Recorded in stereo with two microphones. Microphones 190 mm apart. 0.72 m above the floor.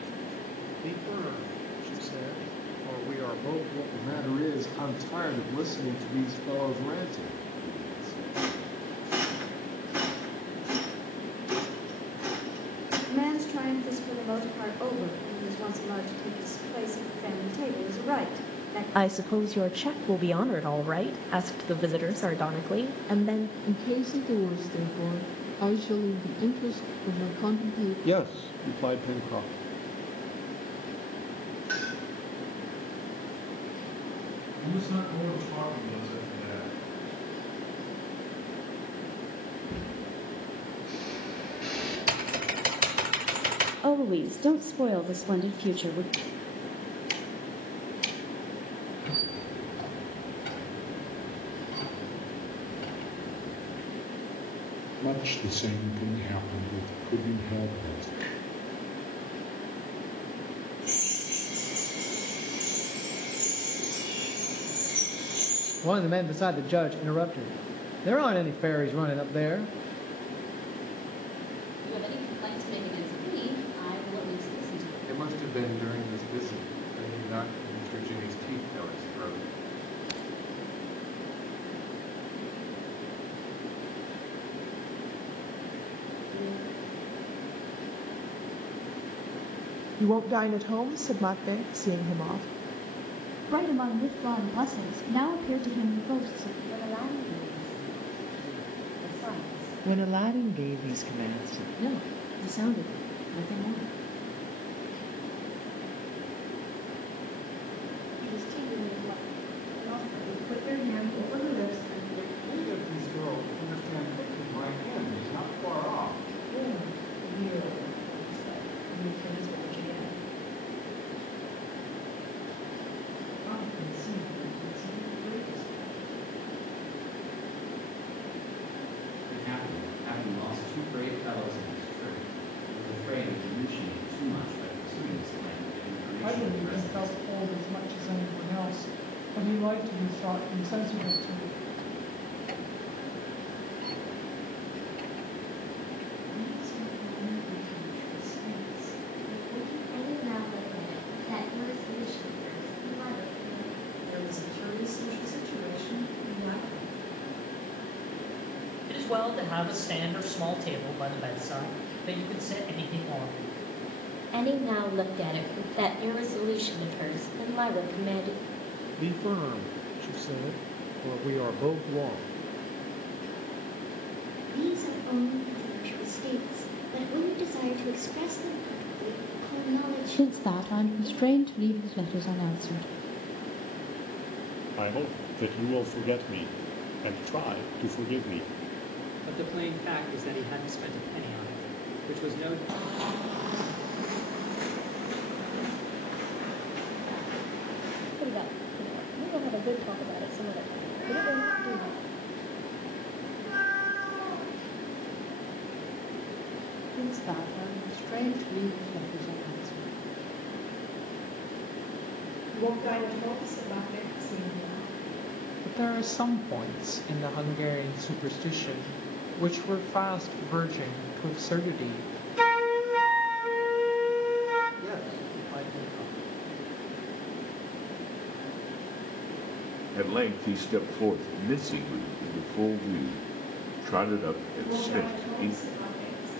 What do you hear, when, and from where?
0.8 s a man speaking: 50° right (ahead or behind), 1.6 m; by 3.9 s 35° left (ahead or behind), 1.1 m
4.0 s a man speaking: 20° left (ahead or behind), 1.1 m
8.3 s a rattle: 10° right (ahead or behind), 1.8 m
13.1 s a woman speaking: 15° right (ahead or behind), 1.7 m
18.9 s a woman speaking: centre (ahead or behind), 0.6 m
23.7 s a woman speaking: 25° left (ahead or behind), 0.7 m
28.1 s a man speaking: 35° left (ahead or behind), 0.6 m
31.7 s a clink: 10° left (ahead or behind), 4.5 m
34.6 s a man speaking: 30° right (ahead or behind), 8 m
39.7 s a squeak: 5° left (ahead or behind), 5 m
42.1 s typing on a keyboard: 45° right (ahead or behind), 1.0 m
43.8 s a woman speaking: 25° right (ahead or behind), 0.7 m
46.1 s ticking: 50° right (ahead or behind), 1.2 m
49.0 s a squeak: 75° left (ahead or behind), 2 m
55.0 s a man speaking: 60° left (ahead or behind), 1.5 m
58.2 s a clunk: 80° right, 4 m
60.9 s a drill: 65° right (ahead or behind), 6.5 m
65.8 s a man speaking: 5° left (ahead or behind), 0.6 m
71.8 s a woman speaking: 25° left (ahead or behind), 3.5 m
75.1 s a man speaking: 15° right (ahead or behind), 1.7 m
80.1 s a crack: 65° right (ahead or behind), 0.7 m
86.3 s a piano: 65° right (ahead or behind), 6 m
90.0 s a woman speaking: 20° right (ahead or behind), 0.5 m
93.5 s a woman speaking: 25° right (ahead or behind), 1.2 m
96.7 s a woman speaking: 5° left (ahead or behind), 1.3 m
99.8 s a woman speaking: 40° right (ahead or behind), 0.5 m
101.8 s a woman speaking: 25° left (ahead or behind), 1.0 m
108.2 s a woman speaking: 40° right (ahead or behind), 1.5 m
110.1 s a woman speaking: 20° right (ahead or behind), 6.5 m
112.2 s a man speaking: 20° left (ahead or behind), 3 m
116.5 s a woman speaking: 50° left (ahead or behind), 3.5 m
123.5 s a woman speaking: 30° left (ahead or behind), 4 m
129.3 s a man speaking: 25° right (ahead or behind), 7.5 m
136.2 s a woman speaking: 20° right (ahead or behind), 3 m
141.0 s a squeak: 50° right (ahead or behind), 0.5 m
146.3 s a woman speaking: 30° right (ahead or behind), 5 m
149.9 s a woman speaking: 20° right (ahead or behind), 5.5 m
154.1 s a woman speaking: 80° right, 4.5 m
158.9 s a man speaking: 5° right (ahead or behind), 3.5 m
164.3 s a woman speaking: 30° right (ahead or behind), 1.6 m
169.0 s a man speaking: 30° right (ahead or behind), 0.5 m
174.5 s a woman speaking: 65° right (ahead or behind), 2.5 m
180.2 s a woman speaking: 25° left (ahead or behind), 0.8 m
184.8 s a man speaking: 35° left (ahead or behind), 0.7 m
189.3 s a man speaking: 55° right (ahead or behind), 1.0 m
192.7 s footsteps: 20° right (ahead or behind), 0.9 m; by 198.1 s 65° right (ahead or behind), 4.5 m
198.2 s a woman speaking: 30° right (ahead or behind), 1.0 m
200.9 s a cat meowing: 85° left, 3 m
207.0 s a woman speaking: 15° left (ahead or behind), 1.6 m
212.5 s a woman speaking: 45° left (ahead or behind), 2.5 m
215.7 s a woman speaking: 20° left (ahead or behind), 0.9 m
222.4 s a flute: 5° right (ahead or behind), 1.2 m
224.8 s a man speaking: 15° right (ahead or behind), 1.6 m
229.9 s a man speaking: 20° right (ahead or behind), 0.8 m
234.6 s a woman speaking: 65° right (ahead or behind), 7 m